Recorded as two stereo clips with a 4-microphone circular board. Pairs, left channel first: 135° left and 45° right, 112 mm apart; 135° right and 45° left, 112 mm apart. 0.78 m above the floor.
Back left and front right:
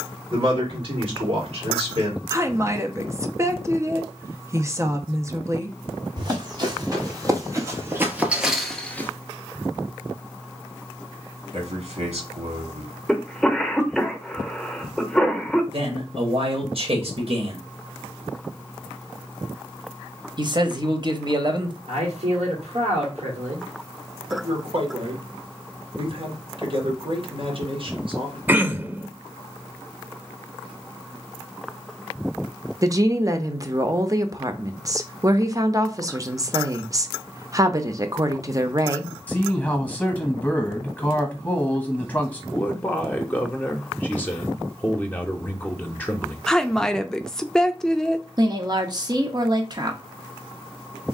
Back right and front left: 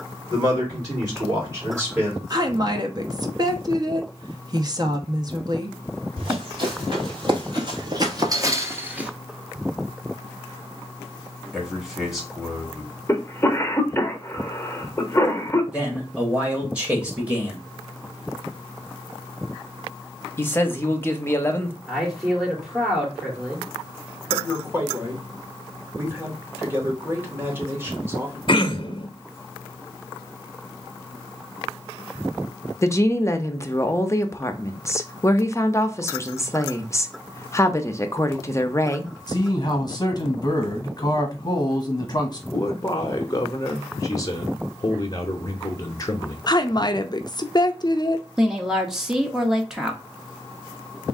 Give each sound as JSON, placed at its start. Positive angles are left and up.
{"t": 0.3, "sound": "a man speaking", "azimuth_deg": 0, "distance_m": 2.5}
{"t": 2.3, "sound": "a woman speaking", "azimuth_deg": 10, "distance_m": 0.8}
{"t": 6.2, "sound": "running footsteps", "azimuth_deg": 5, "distance_m": 2.0}
{"t": 11.5, "sound": "a man speaking", "azimuth_deg": -40, "distance_m": 1.8}
{"t": 13.1, "sound": "a cough", "azimuth_deg": -145, "distance_m": 0.9}
{"t": 15.7, "sound": "a man speaking", "azimuth_deg": -35, "distance_m": 1.5}
{"t": 20.4, "sound": "a man speaking", "azimuth_deg": -70, "distance_m": 0.9}
{"t": 21.9, "sound": "a man speaking", "azimuth_deg": -40, "distance_m": 2.5}
{"t": 24.3, "sound": "a man speaking", "azimuth_deg": -25, "distance_m": 1.5}
{"t": 28.5, "sound": "throat clearing", "azimuth_deg": -115, "distance_m": 0.6}
{"t": 32.8, "sound": "a woman speaking", "azimuth_deg": -85, "distance_m": 0.6}
{"t": 39.3, "sound": "a man speaking", "azimuth_deg": -155, "distance_m": 1.1}
{"t": 42.5, "sound": "a man speaking", "azimuth_deg": -160, "distance_m": 0.7}
{"t": 46.5, "sound": "a woman speaking", "azimuth_deg": -140, "distance_m": 0.5}
{"t": 48.4, "sound": "a woman speaking", "azimuth_deg": -40, "distance_m": 0.7}